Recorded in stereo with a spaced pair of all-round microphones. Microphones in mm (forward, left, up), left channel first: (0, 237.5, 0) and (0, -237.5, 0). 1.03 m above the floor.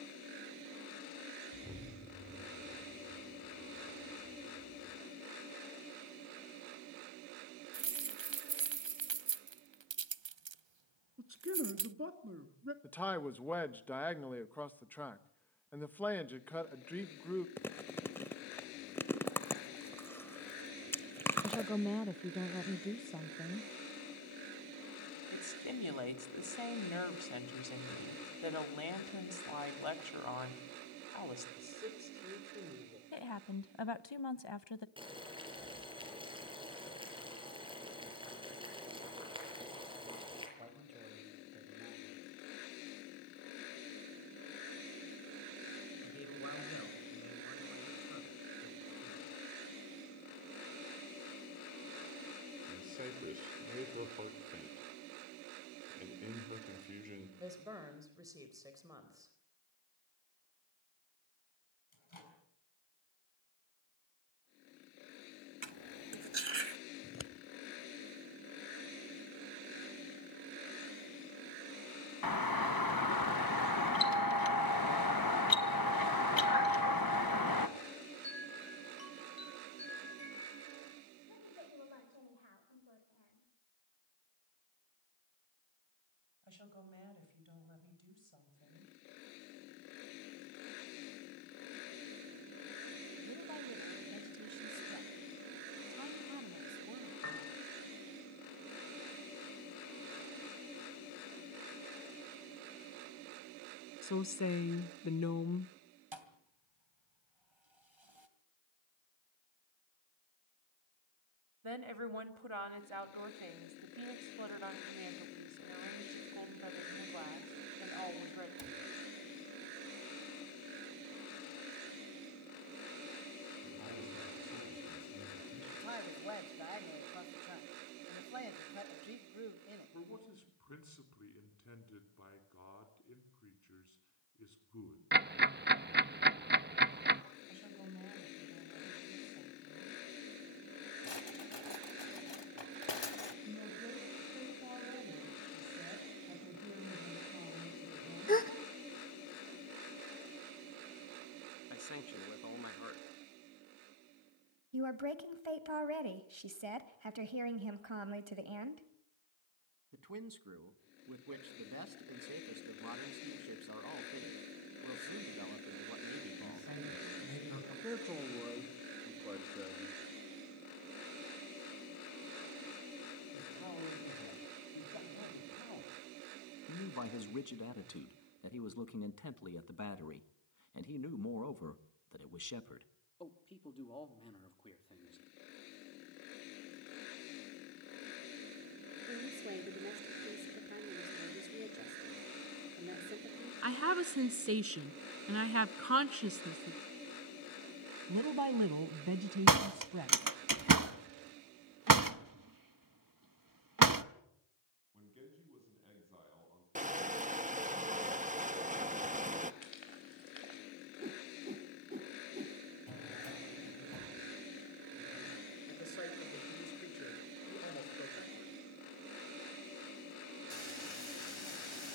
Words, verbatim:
But Skinner is a butler. The tie was wedged diagonally across the track, and the flange had cut a deep groove. I shall go mad if you don't let me do something. It stimulates the same nerve centers in me that a lantern slide lecture on Alice the Sixth. It happened about two months after the... Cypress made her heart faint, and in her confusion, Miss Burns received six months. I shall go mad if you don't let me do something. Little by little, vegetation spread. Tiny animals whirled. So saying, the gnome. Then everyone put on its outdoor things. The phoenix fluttered on its mantelpiece and arranged its golden feathers in the glass, and all was ready. The tie was wedged diagonally across the trunk, and the flange cut a deep groove in it. For what is principally intended by God in creatures is good. I shall go mad if you don't let me do something. I sanction with all my heart. You are breaking fate already, she said, after hearing him calmly to the end. The twin screw, with which the best and safest of modern steamships are all fitted, will soon develop into what may be called. Careful, Roy, replied Shaggy. He knew by his rigid attitude that he was looking intently at the battery, and he knew, moreover, that it was Shepard. Oh, people do all manner of queer things. In this way, the domestic peace of the Prime Minister was readjusted. And that sympathy... I have a sensation, and I have consciousness of... Little by little, vegetation spread. When Genji was in exile on... At the sight of the huge creature, he almost broke backward.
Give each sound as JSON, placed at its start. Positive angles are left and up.
{"t": 1.5, "sound": "an explosion", "side_deg": 0, "distance_m": 3.5}
{"t": 7.7, "sound": "keys jangling", "side_deg": -70, "distance_m": 0.5}
{"t": 11.2, "sound": "a man speaking", "side_deg": -25, "distance_m": 2.5}
{"t": 12.8, "sound": "a man speaking", "side_deg": 5, "distance_m": 1.4}
{"t": 17.6, "sound": "chewing", "side_deg": 5, "distance_m": 1.2}
{"t": 21.4, "sound": "a woman speaking", "side_deg": 0, "distance_m": 0.6}
{"t": 25.3, "sound": "a woman speaking", "side_deg": 85, "distance_m": 1.9}
{"t": 31.6, "sound": "a man speaking", "side_deg": -20, "distance_m": 3.5}
{"t": 33.1, "sound": "a woman speaking", "side_deg": 60, "distance_m": 0.9}
{"t": 35.0, "sound": "boiling", "side_deg": -10, "distance_m": 5.5}
{"t": 40.6, "sound": "a man speaking", "side_deg": -15, "distance_m": 6.5}
{"t": 46.0, "sound": "a man speaking", "side_deg": 35, "distance_m": 4.5}
{"t": 52.7, "sound": "a man speaking", "side_deg": -15, "distance_m": 2.5}
{"t": 57.4, "sound": "a woman speaking", "side_deg": -5, "distance_m": 4.0}
{"t": 61.9, "sound": "a microwave", "side_deg": 75, "distance_m": 6.5}
{"t": 65.6, "sound": "cutlery clinking", "side_deg": -65, "distance_m": 1.0}
{"t": 67.0, "sound": "scissors", "side_deg": 25, "distance_m": 1.0}
{"t": 72.2, "sound": "a doorbell", "side_deg": 45, "distance_m": 1.5}
{"t": 77.9, "sound": "a chime", "side_deg": -50, "distance_m": 10.0}
{"t": 81.3, "sound": "a woman speaking", "side_deg": 60, "distance_m": 3.5}
{"t": 86.4, "sound": "a woman speaking", "side_deg": -70, "distance_m": 5.5}
{"t": 93.2, "sound": "a woman speaking", "side_deg": -70, "distance_m": 2.0}
{"t": 97.2, "sound": "a piano", "side_deg": 30, "distance_m": 5.0}
{"t": 104.0, "sound": "a woman speaking", "side_deg": 35, "distance_m": 0.7}
{"t": 106.1, "sound": "a thud", "side_deg": -70, "distance_m": 2.5}
{"t": 111.6, "sound": "a woman speaking", "side_deg": -80, "distance_m": 2.5}
{"t": 118.6, "sound": "a cupboard door", "side_deg": 75, "distance_m": 1.9}
{"t": 123.6, "sound": "a man speaking", "side_deg": -55, "distance_m": 9.0}
{"t": 125.7, "sound": "a man speaking", "side_deg": -80, "distance_m": 1.7}
{"t": 129.9, "sound": "a man speaking", "side_deg": 35, "distance_m": 3.0}
{"t": 135.1, "sound": "ticking", "side_deg": -20, "distance_m": 0.6}
{"t": 137.5, "sound": "a woman speaking", "side_deg": -70, "distance_m": 7.5}
{"t": 141.0, "sound": "a drawer", "side_deg": 60, "distance_m": 1.1}
{"t": 143.4, "sound": "a woman speaking", "side_deg": -10, "distance_m": 6.5}
{"t": 148.3, "sound": "a gasp", "side_deg": 15, "distance_m": 1.1}
{"t": 151.7, "sound": "a man speaking", "side_deg": 30, "distance_m": 1.0}
{"t": 154.7, "sound": "a woman speaking", "side_deg": -70, "distance_m": 1.6}
{"t": 159.9, "sound": "a man speaking", "side_deg": -45, "distance_m": 1.6}
{"t": 166.4, "sound": "a man speaking", "side_deg": 45, "distance_m": 6.5}
{"t": 167.8, "sound": "a man speaking", "side_deg": -5, "distance_m": 2.0}
{"t": 173.3, "sound": "a man speaking", "side_deg": 75, "distance_m": 2.5}
{"t": 176.7, "sound": "a man speaking", "side_deg": 40, "distance_m": 1.3}
{"t": 183.2, "sound": "a man speaking", "side_deg": 10, "distance_m": 2.5}
{"t": 189.1, "sound": "a woman speaking", "side_deg": -20, "distance_m": 3.0}
{"t": 193.6, "sound": "a woman speaking", "side_deg": -30, "distance_m": 0.7}
{"t": 198.1, "sound": "a woman speaking", "side_deg": -50, "distance_m": 0.8}
{"t": 199.5, "sound": "a door slam", "side_deg": -45, "distance_m": 0.8}
{"t": 204.9, "sound": "a man speaking", "side_deg": -15, "distance_m": 9.0}
{"t": 206.8, "sound": "crushing", "side_deg": -15, "distance_m": 1.2}
{"t": 209.6, "sound": "frying", "side_deg": 70, "distance_m": 4.5}
{"t": 211.0, "sound": "a whoosh", "side_deg": -20, "distance_m": 1.6}
{"t": 212.9, "sound": "a drawer", "side_deg": 70, "distance_m": 9.0}
{"t": 215.7, "sound": "a man speaking", "side_deg": 25, "distance_m": 3.5}
{"t": 220.5, "sound": "frying", "side_deg": 75, "distance_m": 8.0}